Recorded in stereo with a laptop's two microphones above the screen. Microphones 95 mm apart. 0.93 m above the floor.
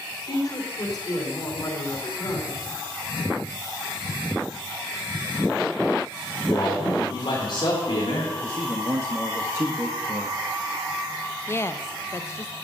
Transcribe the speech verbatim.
He just puts in more money at the time. You let himself be in there, because even once more was too big for him. Yes, that's just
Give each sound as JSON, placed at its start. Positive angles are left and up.
{"t": 0.3, "sound": "a woman speaking", "side_deg": 45, "distance_m": 4.0}
{"t": 6.5, "sound": "a man speaking", "side_deg": 55, "distance_m": 3.5}
{"t": 8.4, "sound": "a man speaking", "side_deg": -30, "distance_m": 1.7}
{"t": 11.5, "sound": "a woman speaking", "side_deg": 30, "distance_m": 0.5}